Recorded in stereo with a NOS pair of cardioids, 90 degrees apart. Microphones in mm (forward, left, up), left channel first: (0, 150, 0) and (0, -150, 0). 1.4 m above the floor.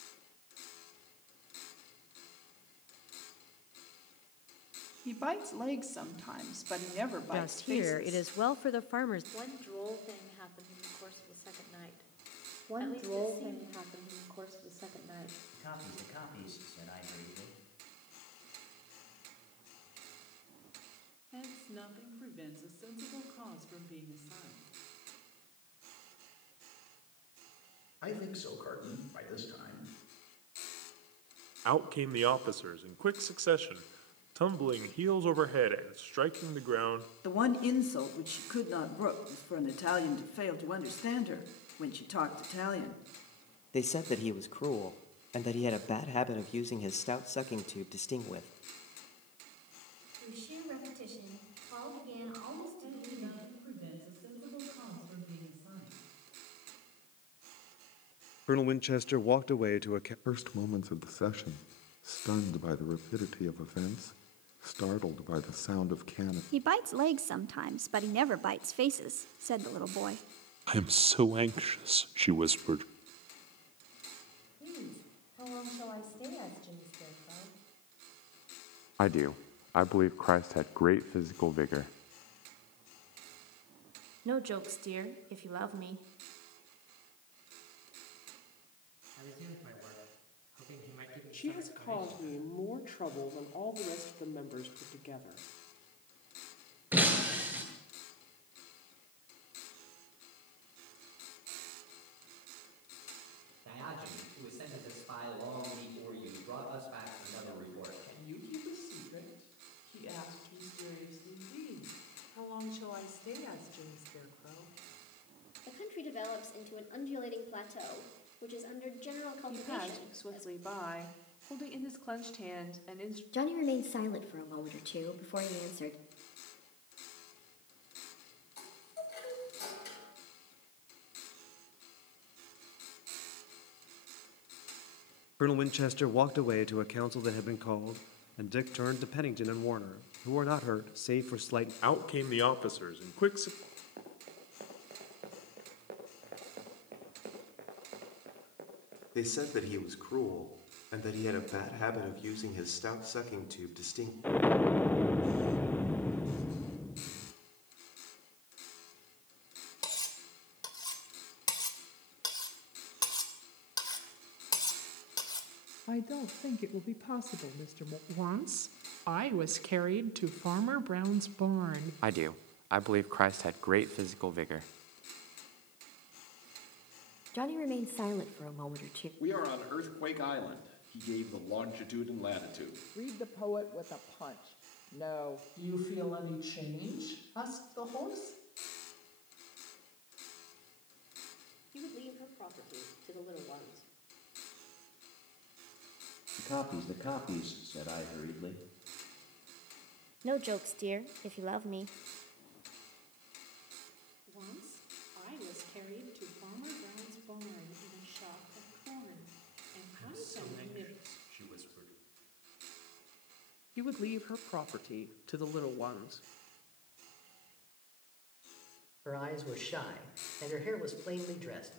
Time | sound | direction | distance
5.0 | a woman speaking | straight ahead | 3.5 m
7.3 | a woman speaking | 55° left | 0.6 m
9.3 | a woman speaking | 5° left | 3.5 m
12.7 | a woman speaking | 10° right | 3 m
15.5 | a man speaking | 35° left | 6.5 m
21.3 | a woman speaking | straight ahead | 5 m
28.0 | a man speaking | 60° left | 6 m
31.6 | a man speaking | 55° right | 1.2 m
37.2 | a woman speaking | 55° left | 2.5 m
43.7 | a man speaking | 25° left | 1.3 m
50.2 | a woman speaking | 55° right | 7.5 m
52.8 | a woman speaking | 70° right | 7 m
58.5 | a man speaking | 35° left | 0.5 m
60.2 | a man speaking | 60° left | 1.0 m
66.5 | a woman speaking | 55° right | 0.8 m
70.7 | a man speaking | 20° right | 0.6 m
74.6 | a woman speaking | 15° left | 7 m
79.0 | a man speaking | 65° left | 0.5 m
84.2 | a woman speaking | 55° right | 2 m
89.2 | a man speaking | 55° right | 10 m
91.3 | a woman speaking | 30° left | 3 m
96.9 | breaking glass | 5° right | 9.5 m
103.7 | a man speaking | 60° right | 7 m
108.0 | a woman speaking | 60° left | 4.5 m
111.5 | a woman speaking | 55° left | 4.5 m
115.7 | a woman speaking | 25° left | 4.5 m
119.5 | a woman speaking | 5° left | 3.5 m
123.3 | a woman speaking | 40° left | 3 m
128.6 | a chime | 35° left | 9.5 m
135.4 | a man speaking | 60° left | 1.0 m
141.8 | a man speaking | 50° left | 1.4 m
143.6 | running footsteps | 35° right | 8 m
149.2 | a man speaking | 55° left | 3.5 m
154.2 | an explosion | 5° left | 0.6 m
159.8 | cutlery clinking | 15° left | 3 m
165.9 | a woman speaking | 35° left | 1.4 m
168.1 | a woman speaking | 65° right | 1.3 m
172.0 | a man speaking | 70° right | 0.7 m
177.3 | a woman speaking | 5° left | 1.6 m
179.2 | a man speaking | 50° left | 3.5 m
182.9 | a woman speaking | 15° left | 1.3 m
185.6 | a woman speaking | 15° left | 9 m
191.7 | a woman speaking | 25° left | 5 m
196.4 | a man speaking | 20° left | 2.5 m
200.2 | a woman speaking | 25° right | 1.0 m
204.3 | a woman speaking | 25° right | 4.5 m
209.9 | a man speaking | 55° right | 6 m
213.8 | a woman speaking | 65° left | 1.3 m
219.1 | a man speaking | 5° left | 7 m